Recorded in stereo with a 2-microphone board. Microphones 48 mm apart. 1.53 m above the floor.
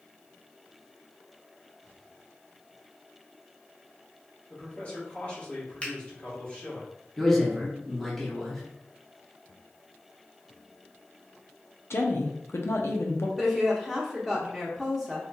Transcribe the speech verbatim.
The professor cautiously produced a couple of shilling. Yours ever, my dear wife. Jenny could not even... But if you have half forgotten Mariposa,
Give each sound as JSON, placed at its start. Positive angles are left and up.
{"t": 4.5, "sound": "a man speaking", "side_deg": 35, "distance_m": 1.3}
{"t": 5.8, "sound": "a finger snap", "side_deg": 30, "distance_m": 1.1}
{"t": 7.2, "sound": "a man speaking", "side_deg": 10, "distance_m": 1.1}
{"t": 11.9, "sound": "a woman speaking", "side_deg": 65, "distance_m": 0.6}
{"t": 13.4, "sound": "a woman speaking", "side_deg": 0, "distance_m": 0.8}